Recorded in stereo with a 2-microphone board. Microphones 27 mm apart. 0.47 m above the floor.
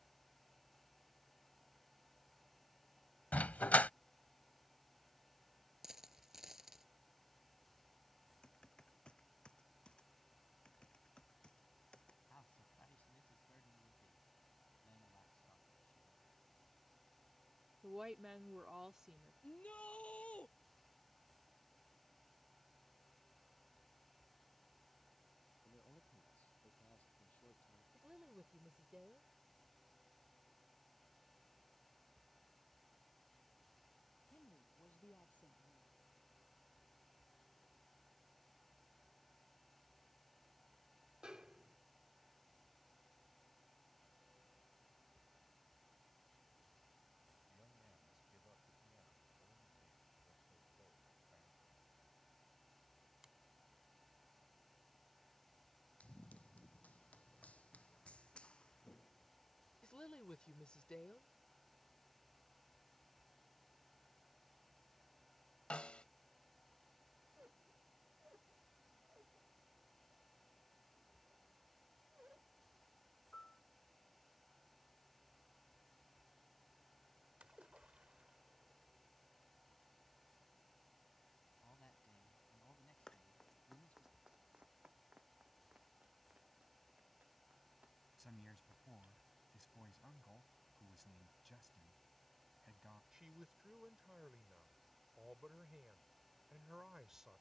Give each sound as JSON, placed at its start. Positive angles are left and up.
{"t": 3.3, "sound": "a dog barking", "side_deg": 85}
{"t": 5.8, "sound": "a dropped coin", "side_deg": -20}
{"t": 8.4, "sound": "typing on a keyboard", "side_deg": 40}
{"t": 12.3, "sound": "a man speaking", "side_deg": 65}
{"t": 17.8, "sound": "a woman speaking", "side_deg": -20}
{"t": 19.4, "sound": "a shout", "side_deg": 55}
{"t": 25.6, "sound": "a man speaking", "side_deg": 65}
{"t": 27.9, "sound": "a woman speaking", "side_deg": -35}
{"t": 34.3, "sound": "a woman speaking", "side_deg": 80}
{"t": 41.2, "sound": "a snare drum", "side_deg": -30}
{"t": 47.5, "sound": "a man speaking", "side_deg": -15}
{"t": 53.2, "sound": "a finger snap", "side_deg": -20}
{"t": 56.0, "sound": "running footsteps", "side_deg": 55}
{"t": 59.8, "sound": "a woman speaking", "side_deg": 40}
{"t": 65.7, "sound": "a snare drum", "side_deg": 50}
{"t": 67.2, "sound": "a squeak", "side_deg": -70}
{"t": 73.3, "sound": "a piano", "side_deg": 40}
{"t": 77.4, "sound": "a splash", "side_deg": -50}
{"t": 81.6, "sound": "a man speaking", "side_deg": 55}
{"t": 83.1, "sound": "running footsteps", "side_deg": 25}
{"t": 88.2, "sound": "a man speaking", "side_deg": 0}
{"t": 93.1, "sound": "a man speaking", "side_deg": -15}